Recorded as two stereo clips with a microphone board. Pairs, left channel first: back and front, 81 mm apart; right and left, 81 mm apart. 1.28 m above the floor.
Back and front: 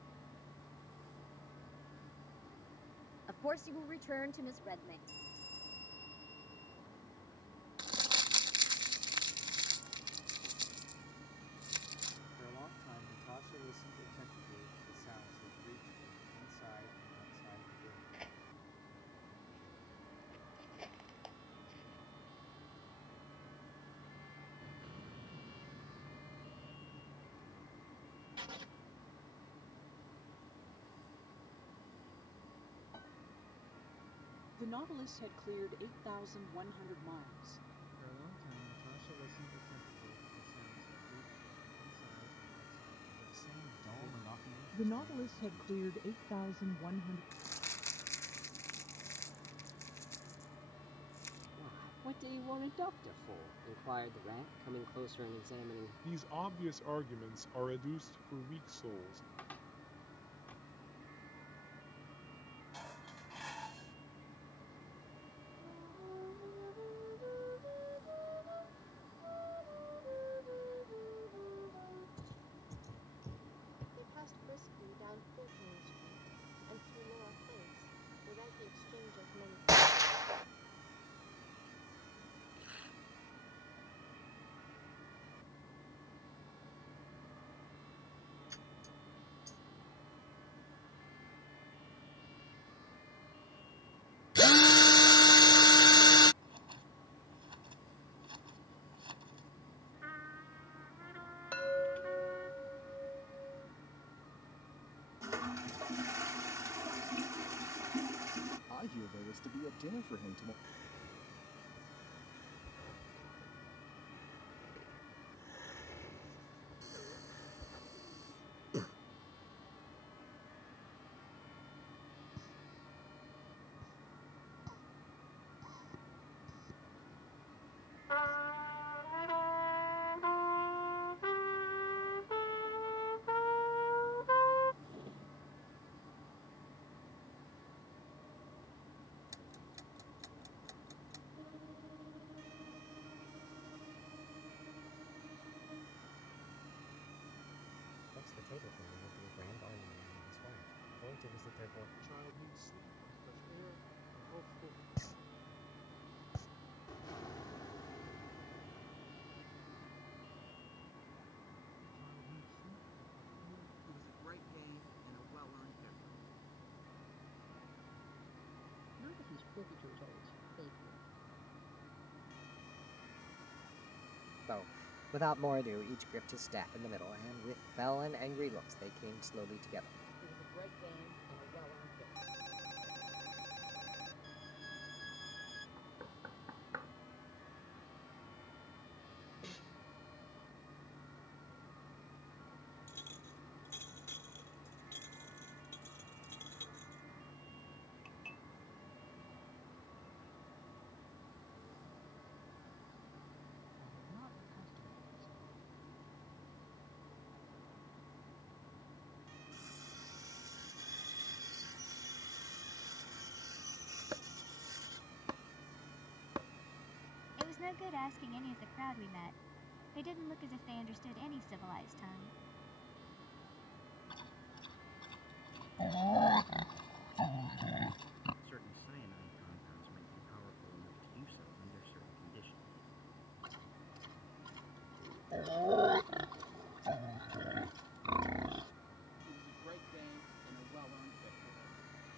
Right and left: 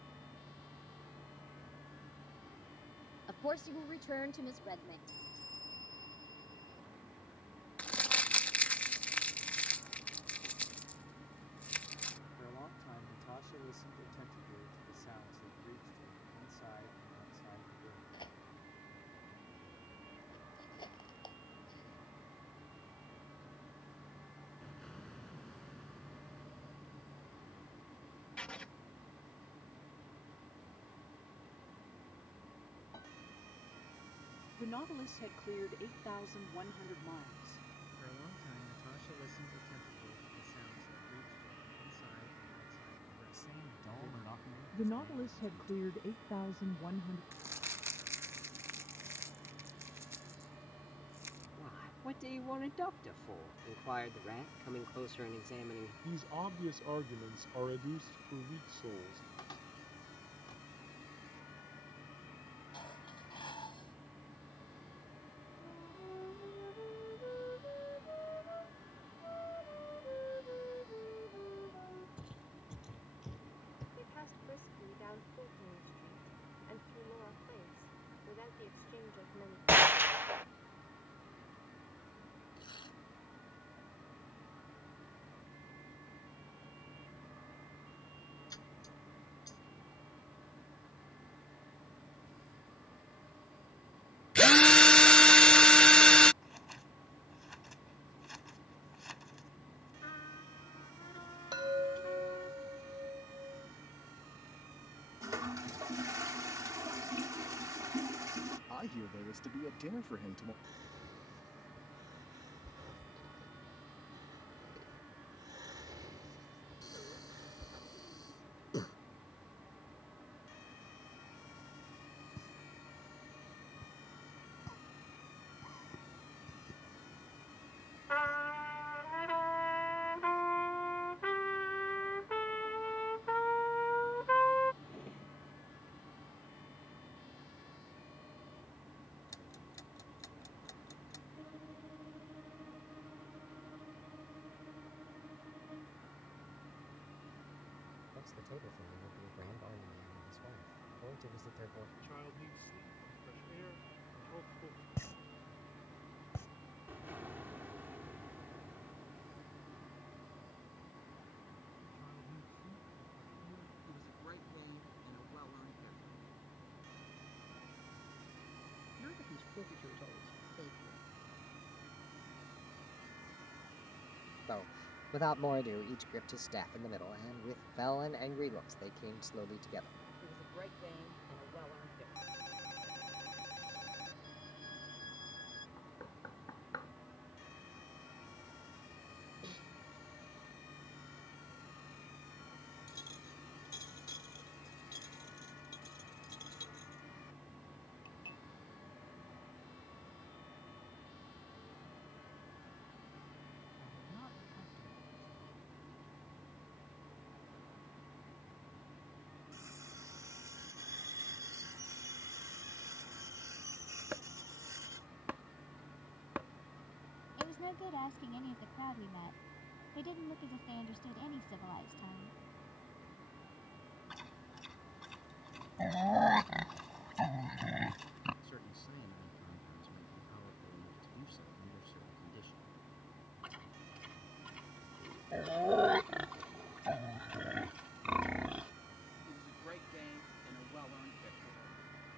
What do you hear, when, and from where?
3.3 s a woman speaking: 120° right; by 5.0 s 130° right
5.1 s a bell: 120° right
7.8 s crumpling: 20° right
12.4 s a man speaking: 130° right
18.1 s tearing paper: 80° right
24.6 s an explosion: 10° right
28.4 s writing: 15° right
32.9 s a piano: 130° right
34.5 s a woman speaking: 35° right
38.0 s a man speaking: 5° right
43.2 s a man speaking: 145° right
44.7 s a woman speaking: 140° right
47.3 s crumpling: 135° left
51.6 s a man speaking: 10° right
56.0 s a man speaking: 85° left
59.4 s a cupboard door: 110° right
62.7 s dishes clattering: 90° right
65.6 s a flute: 35° right
72.2 s footsteps: 15° left; by 73.9 s 10° right
74.0 s a woman speaking: 25° right
79.7 s a gunshot: 30° left
82.6 s tearing paper: 75° right
88.5 s a splash: 50° right
94.3 s a drill: 165° right
96.4 s scissors: straight ahead
100.0 s a trumpet: 65° right
101.5 s a chime: 110° left
105.2 s a toilet flushing: 45° left
108.7 s a man speaking: 175° right
110.6 s whispering: 125° left
116.8 s breathing: 50° right
122.4 s a pop: 40° right
128.1 s a trumpet: 160° right
134.8 s a drawer: 15° right
139.3 s ticking: 45° right
141.4 s a violin: 25° left
148.2 s a man speaking: 130° left
152.0 s a man speaking: 20° right
155.0 s a pop: 145° right
156.9 s an explosion: 155° left
161.9 s a man speaking: 25° right
163.9 s a woman speaking: 130° right
169.0 s a man speaking: 10° right
174.5 s a man speaking: 55° right
180.2 s a woman speaking: 175° left
182.2 s a ringtone: 45° right
184.2 s a violin: 90° right
185.8 s knocking: 50° right
189.4 s a snare drum: 90° left
192.9 s a clink: 125° right
198.1 s dishes clattering: 80° right
203.8 s a man speaking: 30° right
209.5 s cutlery clinking: 40° left
214.1 s chopping: 25° left
217.4 s a woman speaking: 85° right
224.1 s chewing: 175° left
228.4 s a man speaking: 115° right
233.4 s chewing: 15° left
239.3 s a woman speaking: 10° right